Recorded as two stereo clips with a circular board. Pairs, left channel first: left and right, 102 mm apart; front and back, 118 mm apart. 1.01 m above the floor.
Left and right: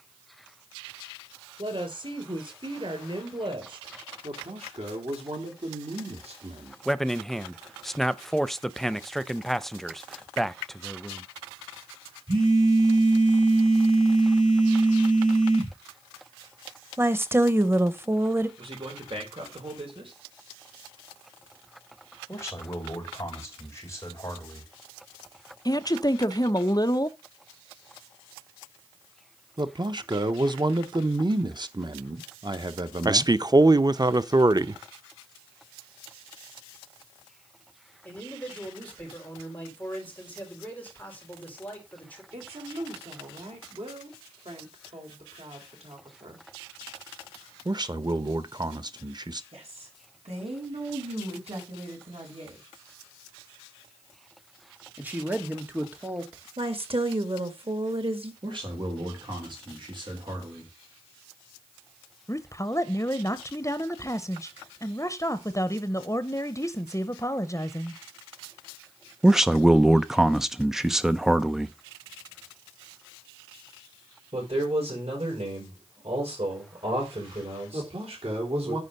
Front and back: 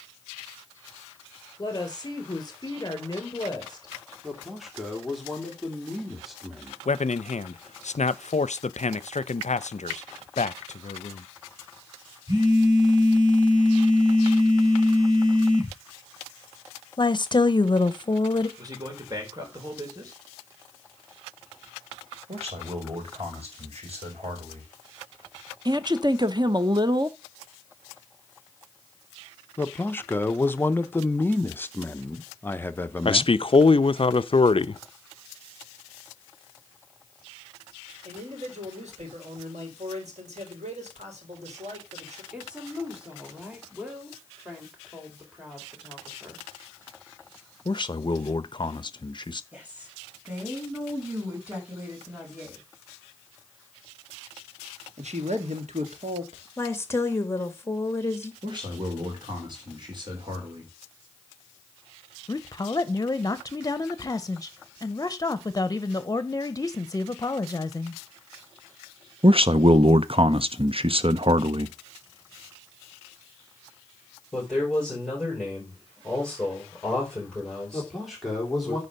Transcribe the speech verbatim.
Let us see whose feet are nimblest. Lapushka was one of the meanest men. Weapon in hand, Snap forced the panic-stricken passengers back to their room. Lie still, you little fool. It... Was he going to bankrupt the whole business? Of course I will, Lord Coniston, she said heartily. Can't you think of him a little? Lapushka was one of the meanest men I have ever met. I speak wholly without authority. An individual newspaper owner might, for instance, have the greatest possible dislike for the church. It's a moose, all right, Will, Frank told the proud photographer. Of course I will, Lord Coniston, she said. Yes, they know you, ejaculated Thénardier. And she led him to a tall... Lie still, you little fool, it is... Of course I will, Lord Coniston, she said heartily. Ruth Powlett nearly knocked me down in the passage, and rushed off without even the ordinary decency of apologizing. Of course I will, Lord Coniston, she said heartily. But there was another name, also often pronounced... Lapushka was one...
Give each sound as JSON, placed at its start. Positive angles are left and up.
{"t": 1.6, "sound": "a woman speaking", "azimuth_deg": -60, "distance_m": 3.5}
{"t": 4.2, "sound": "a man speaking", "azimuth_deg": -90, "distance_m": 2.0}
{"t": 6.8, "sound": "a man speaking", "azimuth_deg": 0, "distance_m": 0.6}
{"t": 12.3, "sound": "a phone buzzing", "azimuth_deg": -125, "distance_m": 3.5}
{"t": 17.0, "sound": "a woman speaking", "azimuth_deg": -30, "distance_m": 0.9}
{"t": 18.6, "sound": "a man speaking", "azimuth_deg": -120, "distance_m": 3.5}
{"t": 22.3, "sound": "a man speaking", "azimuth_deg": 150, "distance_m": 4.5}
{"t": 25.6, "sound": "a woman speaking", "azimuth_deg": 135, "distance_m": 0.8}
{"t": 29.6, "sound": "a man speaking", "azimuth_deg": -65, "distance_m": 0.8}
{"t": 33.0, "sound": "a man speaking", "azimuth_deg": -40, "distance_m": 0.5}
{"t": 38.0, "sound": "a man speaking", "azimuth_deg": 165, "distance_m": 4.5}
{"t": 42.3, "sound": "a woman speaking", "azimuth_deg": -100, "distance_m": 4.0}
{"t": 47.6, "sound": "a man speaking", "azimuth_deg": -45, "distance_m": 0.8}
{"t": 49.5, "sound": "a woman speaking", "azimuth_deg": -100, "distance_m": 6.0}
{"t": 55.0, "sound": "a man speaking", "azimuth_deg": -165, "distance_m": 1.7}
{"t": 56.6, "sound": "a woman speaking", "azimuth_deg": -70, "distance_m": 1.7}
{"t": 58.4, "sound": "a man speaking", "azimuth_deg": -130, "distance_m": 3.5}
{"t": 62.3, "sound": "a woman speaking", "azimuth_deg": 45, "distance_m": 0.7}
{"t": 69.2, "sound": "a man speaking", "azimuth_deg": -175, "distance_m": 0.5}
{"t": 74.3, "sound": "a man speaking", "azimuth_deg": -85, "distance_m": 5.0}
{"t": 77.7, "sound": "a man speaking", "azimuth_deg": -90, "distance_m": 3.5}